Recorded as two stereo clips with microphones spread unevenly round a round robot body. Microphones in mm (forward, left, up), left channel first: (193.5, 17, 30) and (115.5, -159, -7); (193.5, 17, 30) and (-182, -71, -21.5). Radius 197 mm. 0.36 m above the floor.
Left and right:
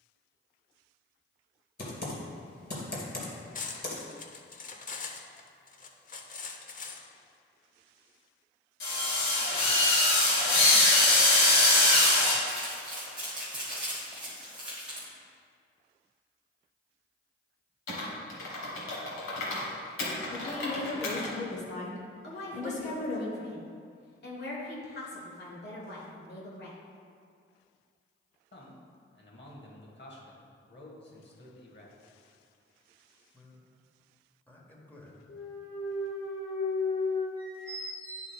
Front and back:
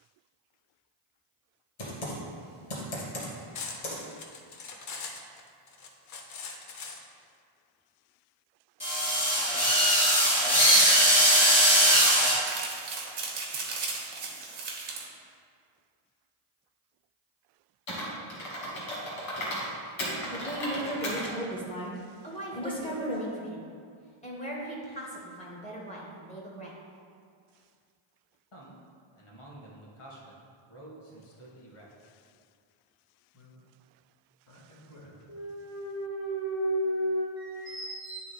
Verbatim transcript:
and discovered a link for him. And where could he possibly find a better wife than Mabel Gray? Some, and among them Lukashka, rose and stood erect. Well, I can quit.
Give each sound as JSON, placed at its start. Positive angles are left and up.
{"t": 1.8, "sound": "typing on a keyboard", "azimuth_deg": 35, "distance_m": 2.5}
{"t": 3.5, "sound": "cutlery clinking", "azimuth_deg": 35, "distance_m": 0.6}
{"t": 8.8, "sound": "a drill", "azimuth_deg": 85, "distance_m": 2.5}
{"t": 12.4, "sound": "crumpling", "azimuth_deg": -175, "distance_m": 1.2}
{"t": 17.9, "sound": "typing on a keyboard", "azimuth_deg": 65, "distance_m": 1.7}
{"t": 20.3, "sound": "a woman speaking", "azimuth_deg": 90, "distance_m": 0.9}
{"t": 22.2, "sound": "a woman speaking", "azimuth_deg": 90, "distance_m": 1.1}
{"t": 28.5, "sound": "a man speaking", "azimuth_deg": 35, "distance_m": 1.8}
{"t": 33.3, "sound": "a man speaking", "azimuth_deg": -25, "distance_m": 1.4}
{"t": 35.3, "sound": "a clunk", "azimuth_deg": 55, "distance_m": 2.0}
{"t": 37.4, "sound": "a squeak", "azimuth_deg": 115, "distance_m": 2.0}